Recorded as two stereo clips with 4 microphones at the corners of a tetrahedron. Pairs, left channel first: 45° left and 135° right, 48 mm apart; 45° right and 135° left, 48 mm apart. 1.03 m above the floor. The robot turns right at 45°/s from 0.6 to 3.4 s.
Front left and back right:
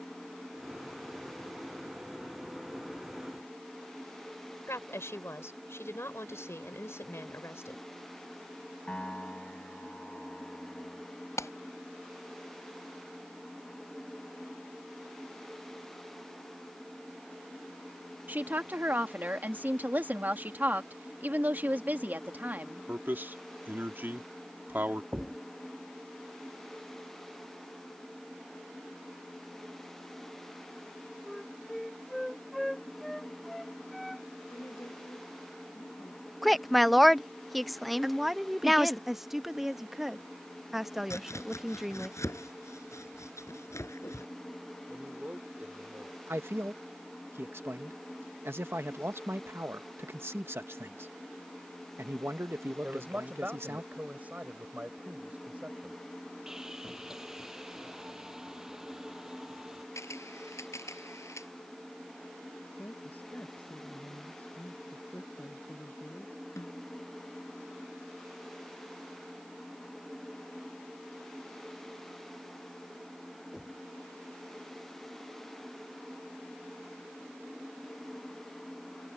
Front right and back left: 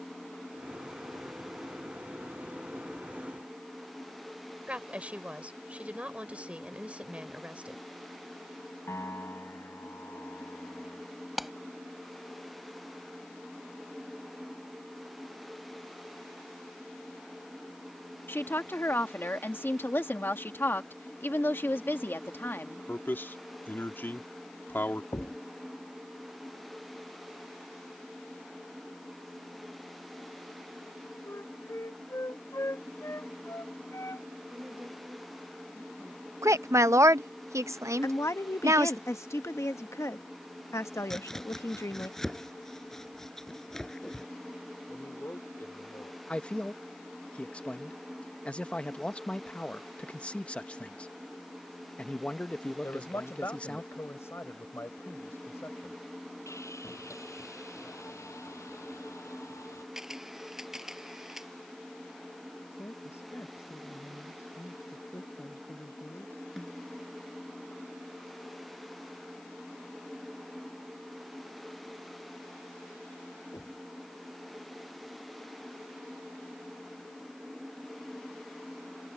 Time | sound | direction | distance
4.7 | a woman speaking | 70° left | ?
8.9 | a piano | 20° right | ?
11.4 | a clap | 50° left | ?
18.3 | a woman speaking | 85° right | ?
22.9 | a man speaking | 90° right | ?
25.1 | a thud | 75° right | ?
31.2 | a flute | 40° right | ?
34.5 | a woman speaking | 70° left | ?
36.4 | a woman speaking | 135° left | ?
38.0 | a woman speaking | 50° right | ?
41.1 | chopping | 40° left | ?
44.9 | a man speaking | 80° right | ?
46.3 | a man speaking | 105° right | ?
52.8 | a man speaking | 75° right | ?
56.5 | sawing | 55° right | ?
60.0 | a camera shutter | 55° left | ?
62.7 | a woman speaking | 10° right | ?
66.6 | a snare drum | 40° left | ?
73.5 | knocking | 50° right | ?